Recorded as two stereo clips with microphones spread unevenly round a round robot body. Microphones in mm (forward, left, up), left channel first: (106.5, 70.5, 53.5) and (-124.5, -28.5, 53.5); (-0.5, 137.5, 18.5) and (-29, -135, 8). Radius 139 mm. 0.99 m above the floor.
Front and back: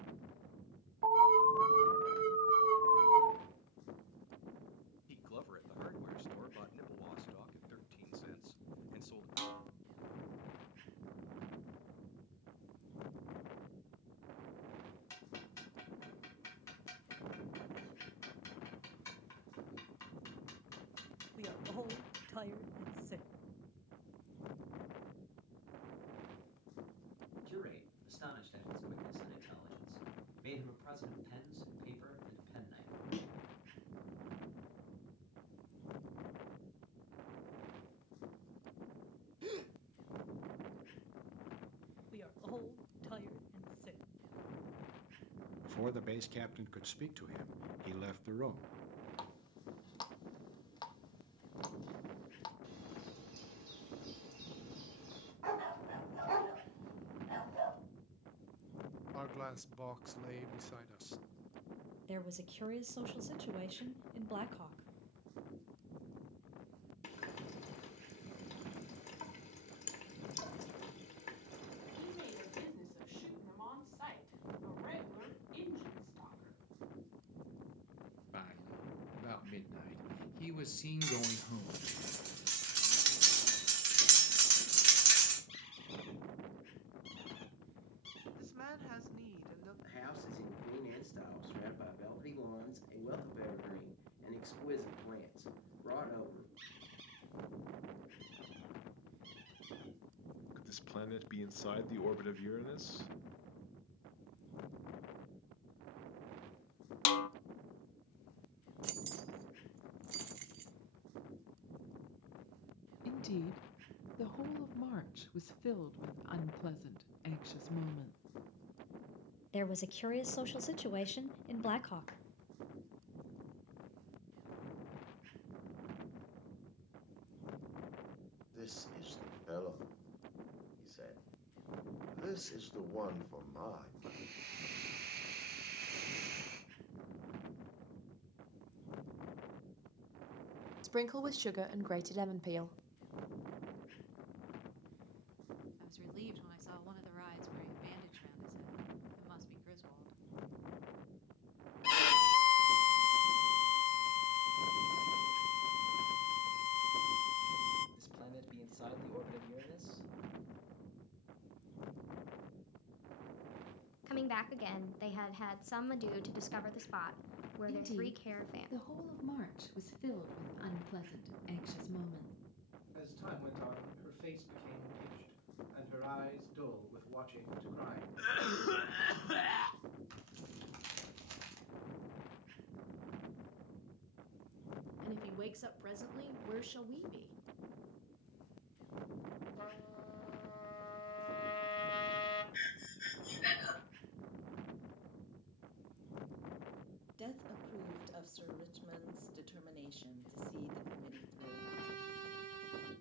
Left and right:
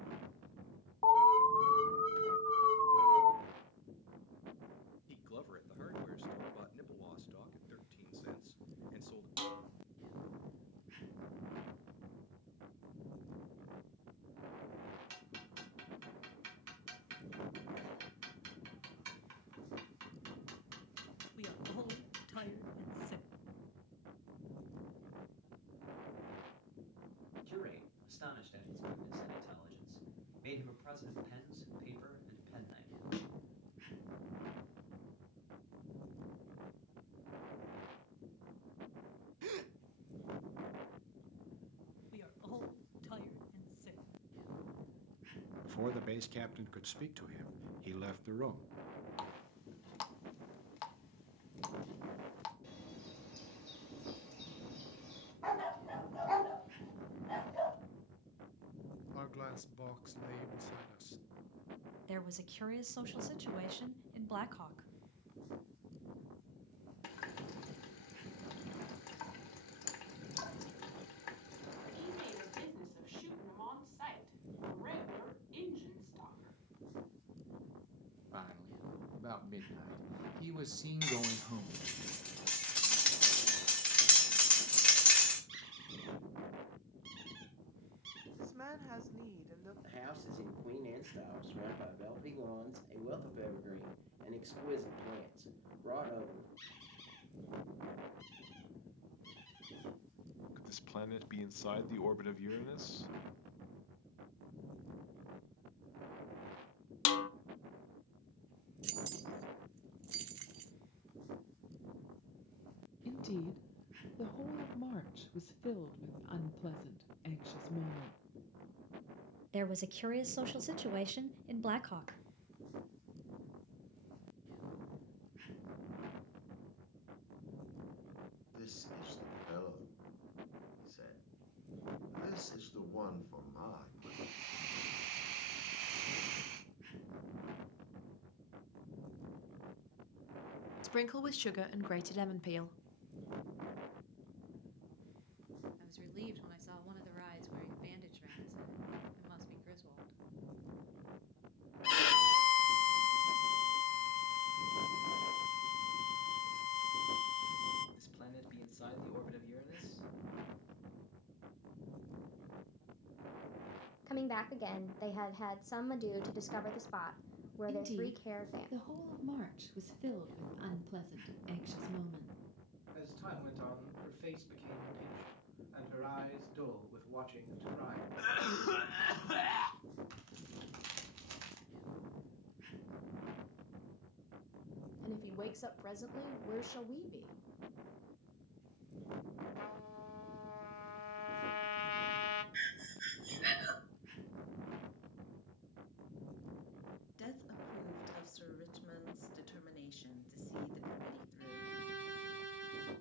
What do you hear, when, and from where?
1.0 s an alarm: 155° left, 2 m
5.1 s a man speaking: 35° left, 0.8 m
9.4 s a snare drum: 170° right, 3.5 m
15.1 s ticking: 55° right, 3.5 m
21.4 s a man speaking: 125° left, 0.8 m
27.5 s a man speaking: 125° right, 4 m
33.1 s a thud: 75° left, 1.1 m
39.4 s a gasp: 85° right, 0.8 m
42.1 s a man speaking: 110° left, 1.2 m
45.6 s a man speaking: 130° right, 0.7 m
49.2 s a running tap: 95° left, 0.9 m
52.6 s a bird: 170° left, 4.5 m
55.4 s a dog barking: 170° left, 3 m
59.1 s a man speaking: 115° left, 0.7 m
62.1 s a woman speaking: 90° right, 1.0 m
67.0 s a running tap: 85° left, 1.3 m
71.9 s a woman speaking: 80° right, 6 m
78.3 s a man speaking: 25° right, 1.2 m
81.0 s cutlery clinking: 170° left, 2.5 m
85.5 s a squeak: 45° right, 2.5 m
88.4 s a woman speaking: 175° right, 1.0 m
89.8 s a man speaking: 30° right, 2 m
96.6 s a squeak: 165° left, 4 m
100.6 s a man speaking: 60° left, 0.7 m
107.0 s a snare drum: 40° left, 0.7 m
108.8 s keys jangling: 140° right, 0.6 m
113.0 s a woman speaking: 15° left, 0.5 m
119.5 s a woman speaking: 35° right, 0.6 m
122.1 s a clap: 35° right, 0.9 m
128.5 s a man speaking: 115° left, 2 m
134.0 s a hiss: 105° right, 0.8 m
140.8 s a woman speaking: 125° left, 0.6 m
145.8 s a woman speaking: 150° right, 1.1 m
151.8 s a violin: 40° left, 0.6 m
158.0 s a man speaking: 130° left, 2.0 m
164.1 s a woman speaking: 5° left, 0.9 m
167.7 s a woman speaking: 30° right, 1.3 m
172.9 s a man speaking: 130° right, 3.5 m
178.2 s a cough: 55° left, 0.6 m
180.1 s tearing paper: 125° right, 2.5 m
185.0 s a woman speaking: 165° left, 1.2 m
189.6 s a trumpet: 95° left, 1.2 m
192.5 s breathing: 35° right, 1.6 m
197.2 s a woman speaking: 135° left, 1.8 m
201.4 s a violin: straight behind, 6 m